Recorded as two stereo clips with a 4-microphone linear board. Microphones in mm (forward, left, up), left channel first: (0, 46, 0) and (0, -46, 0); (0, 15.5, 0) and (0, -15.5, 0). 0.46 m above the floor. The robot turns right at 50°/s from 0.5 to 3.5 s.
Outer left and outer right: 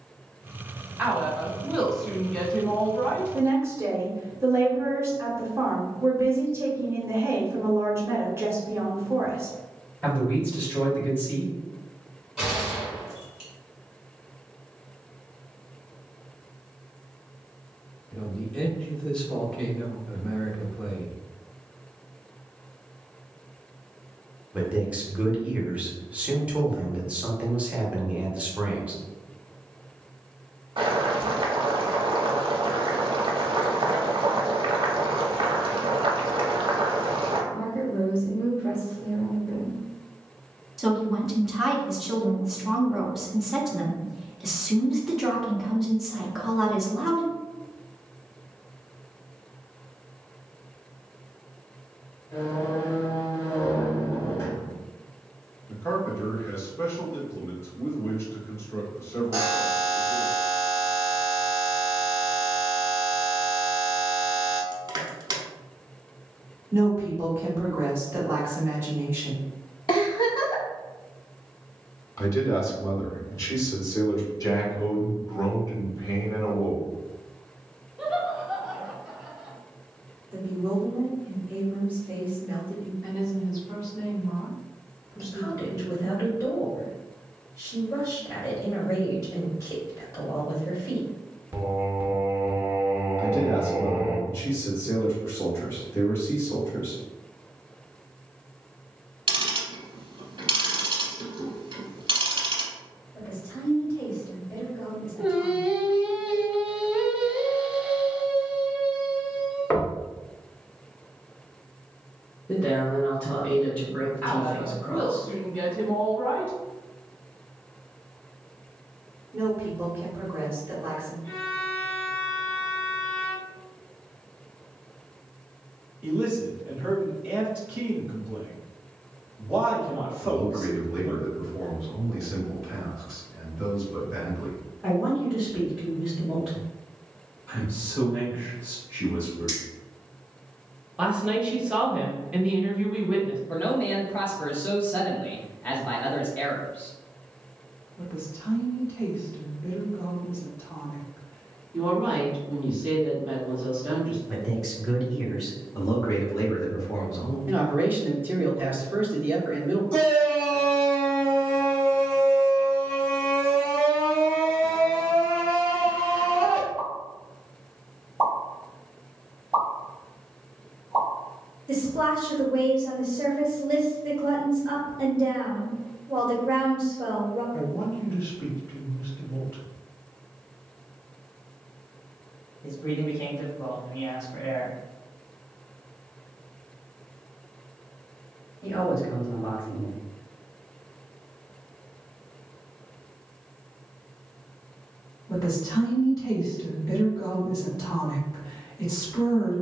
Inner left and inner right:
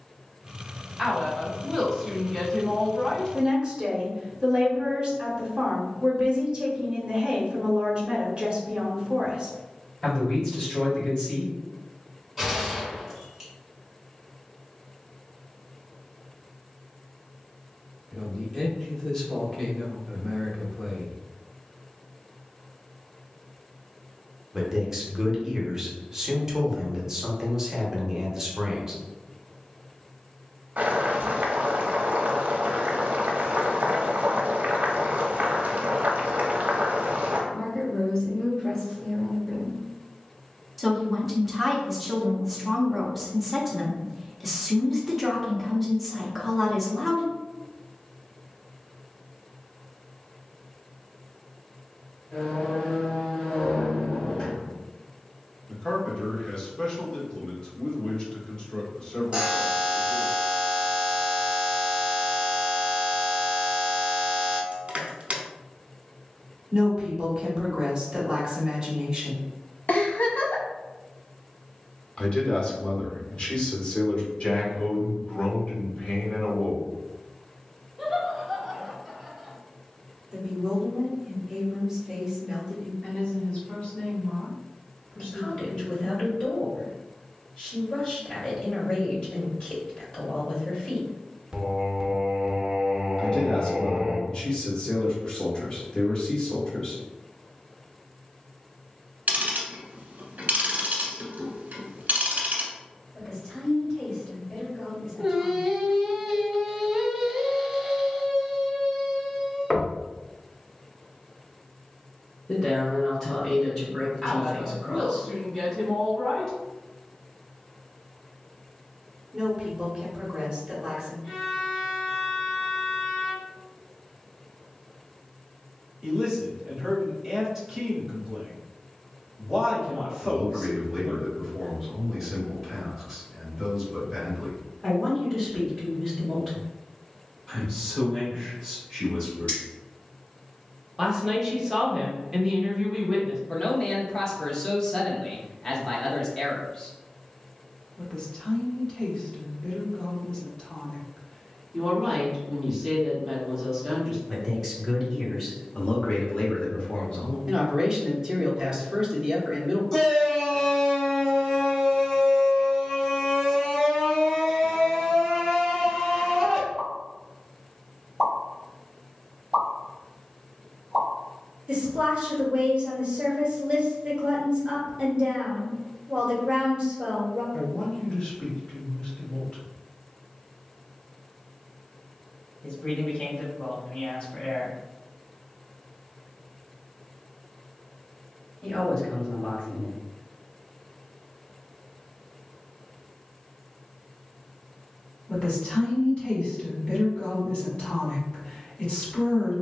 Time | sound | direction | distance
1.0 | a woman speaking | 20° right (ahead or behind) | 0.7 m
3.3 | a woman speaking | 25° right (ahead or behind) | 0.9 m
10.0 | a man speaking | 20° left (ahead or behind) | 1.9 m
12.4 | a gunshot | 5° right (ahead or behind) | 1.7 m
18.1 | a man speaking | 10° left (ahead or behind) | 0.7 m
24.5 | a man speaking | 15° right (ahead or behind) | 0.7 m
30.8 | boiling | 70° right (ahead or behind) | 0.5 m
37.5 | a woman speaking | 25° left (ahead or behind) | 1.2 m
40.8 | a woman speaking | centre (ahead or behind) | 0.8 m
52.3 | a squeak | 35° left (ahead or behind) | 1.0 m
55.7 | a man speaking | 30° left (ahead or behind) | 0.7 m
59.3 | a buzzer | 30° right (ahead or behind) | 0.9 m
64.7 | crushing | 50° right (ahead or behind) | 0.6 m
66.7 | a woman speaking | 25° right (ahead or behind) | 1.1 m
69.9 | a giggle | 65° left (ahead or behind) | 0.6 m
72.2 | a man speaking | 35° left (ahead or behind) | 0.9 m
74.4 | a man speaking | 40° left (ahead or behind) | 1.5 m
78.0 | laughter | 10° right (ahead or behind) | 0.7 m
80.3 | a woman speaking | 20° right (ahead or behind) | 1.1 m
83.0 | a woman speaking | 40° left (ahead or behind) | 2.0 m
85.2 | a woman speaking | 35° left (ahead or behind) | 1.7 m
91.5 | singing | 25° right (ahead or behind) | 0.6 m
93.2 | a man speaking | 25° left (ahead or behind) | 0.8 m
99.3 | ticking | 75° right (ahead or behind) | 0.8 m
103.1 | a woman speaking | 30° left (ahead or behind) | 1.8 m
105.2 | singing | 10° right (ahead or behind) | 0.6 m
109.7 | knocking | 20° left (ahead or behind) | 0.5 m
112.5 | a man speaking | 10° left (ahead or behind) | 0.9 m
114.2 | a woman speaking | 20° left (ahead or behind) | 1.5 m
119.3 | a woman speaking | 25° right (ahead or behind) | 0.9 m
121.2 | a violin | 25° left (ahead or behind) | 1.7 m
126.0 | a man speaking | 15° right (ahead or behind) | 1.6 m
130.2 | a man speaking | centre (ahead or behind) | 1.7 m
134.8 | a man speaking | 5° right (ahead or behind) | 1.4 m
137.5 | a man speaking | 20° left (ahead or behind) | 1.2 m
139.5 | keys jangling | 45° left (ahead or behind) | 1.3 m
141.0 | a woman speaking | 10° right (ahead or behind) | 0.8 m
143.5 | a man speaking | 20° left (ahead or behind) | 0.7 m
148.0 | a woman speaking | 25° left (ahead or behind) | 0.8 m
151.7 | a woman speaking | 15° right (ahead or behind) | 0.7 m
154.3 | a man speaking | centre (ahead or behind) | 1.9 m
155.8 | a man speaking | 40° left (ahead or behind) | 0.9 m
157.5 | a man speaking | 20° right (ahead or behind) | 0.8 m
159.9 | a shout | 15° left (ahead or behind) | 1.1 m
166.8 | a pop | 15° right (ahead or behind) | 1.5 m
171.7 | a woman speaking | 25° right (ahead or behind) | 1.1 m
177.5 | a man speaking | 30° left (ahead or behind) | 1.3 m
182.6 | a man speaking | 40° left (ahead or behind) | 0.9 m
188.6 | a man speaking | 30° left (ahead or behind) | 2.0 m
195.3 | a woman speaking | 40° left (ahead or behind) | 1.8 m